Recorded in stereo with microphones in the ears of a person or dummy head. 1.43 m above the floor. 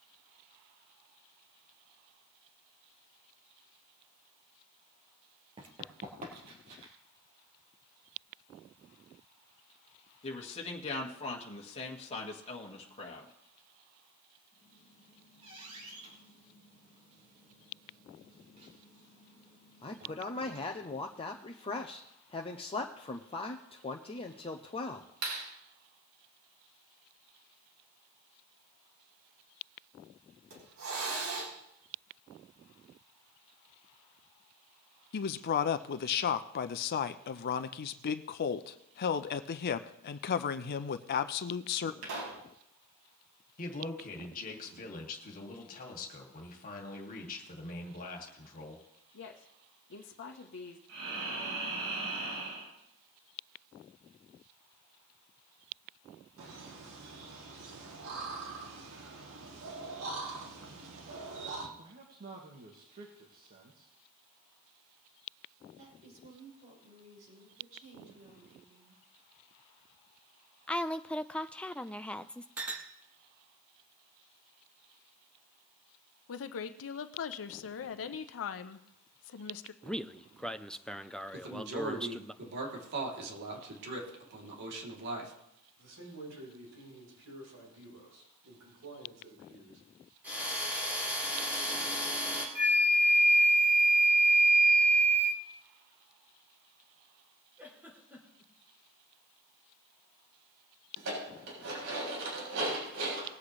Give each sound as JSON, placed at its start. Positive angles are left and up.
{"t": 5.6, "sound": "running footsteps", "side_deg": -25, "distance_m": 2.0}
{"t": 10.2, "sound": "a woman speaking", "side_deg": 35, "distance_m": 1.8}
{"t": 14.5, "sound": "a squeak", "side_deg": -35, "distance_m": 4.5}
{"t": 19.8, "sound": "a man speaking", "side_deg": 25, "distance_m": 0.7}
{"t": 25.2, "sound": "a clap", "side_deg": -85, "distance_m": 5.0}
{"t": 30.5, "sound": "a hiss", "side_deg": -75, "distance_m": 4.0}
{"t": 35.1, "sound": "a man speaking", "side_deg": 55, "distance_m": 0.7}
{"t": 42.0, "sound": "a pop", "side_deg": -75, "distance_m": 4.0}
{"t": 43.6, "sound": "a man speaking", "side_deg": 50, "distance_m": 2.5}
{"t": 49.1, "sound": "a woman speaking", "side_deg": 60, "distance_m": 1.1}
{"t": 50.9, "sound": "breathing", "side_deg": -90, "distance_m": 8.5}
{"t": 56.4, "sound": "laughter", "side_deg": -75, "distance_m": 2.5}
{"t": 61.8, "sound": "a man speaking", "side_deg": -50, "distance_m": 1.7}
{"t": 65.8, "sound": "a woman speaking", "side_deg": -40, "distance_m": 7.0}
{"t": 70.7, "sound": "a woman speaking", "side_deg": 10, "distance_m": 0.5}
{"t": 72.6, "sound": "a clink", "side_deg": -10, "distance_m": 1.0}
{"t": 76.3, "sound": "a woman speaking", "side_deg": 70, "distance_m": 0.8}
{"t": 79.8, "sound": "a man speaking", "side_deg": 5, "distance_m": 0.6}
{"t": 81.3, "sound": "a man speaking", "side_deg": -60, "distance_m": 3.0}
{"t": 85.8, "sound": "a man speaking", "side_deg": -80, "distance_m": 9.0}
{"t": 90.2, "sound": "a drill", "side_deg": -10, "distance_m": 5.5}
{"t": 92.5, "sound": "a flute", "side_deg": -10, "distance_m": 1.9}
{"t": 97.6, "sound": "a giggle", "side_deg": -10, "distance_m": 2.0}
{"t": 101.0, "sound": "dishes clattering", "side_deg": -75, "distance_m": 6.5}